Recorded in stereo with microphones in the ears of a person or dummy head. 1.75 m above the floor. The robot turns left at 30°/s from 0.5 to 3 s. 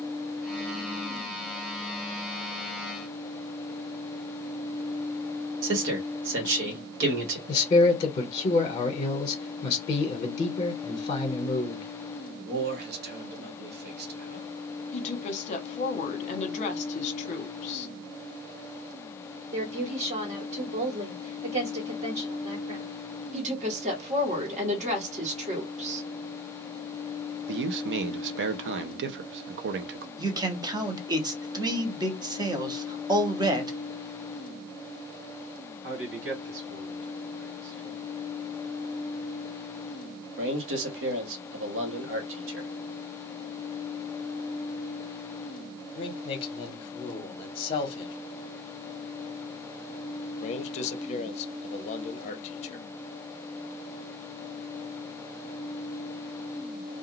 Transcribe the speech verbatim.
"Sister," said she, giving it to me. "The spirit that would cure our ills must be of a deeper and finer mood." War has turned an ugly face to him. He took a step forward and addressed his troops. Their beauty shone out too boldly against a conventional background. He took a step forward and addressed his troops. The use made of spare time differs according to... You can count its three big sails, all red. How did he get this wound? Strange disappearance of a London art teacher. Drink makes men cruel and selfish. Strange disappearance of a London art teacher.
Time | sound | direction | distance
5.6 | a man speaking | 75° right (ahead or behind) | 1.2 m
7.5 | a man speaking | 40° left (ahead or behind) | 1.0 m
12.4 | a man speaking | 60° right (ahead or behind) | 1.2 m
14.9 | a woman speaking | 45° left (ahead or behind) | 0.9 m
19.5 | a woman speaking | 40° right (ahead or behind) | 1.4 m
23.3 | a woman speaking | 40° right (ahead or behind) | 1.2 m
27.5 | a man speaking | 70° right (ahead or behind) | 0.5 m
30.2 | a man speaking | 20° right (ahead or behind) | 0.8 m
35.8 | a man speaking | 70° right (ahead or behind) | 1.6 m
40.4 | a man speaking | 80° right | 1.0 m
46.0 | a man speaking | 35° left (ahead or behind) | 0.9 m
50.4 | a man speaking | 45° left (ahead or behind) | 0.6 m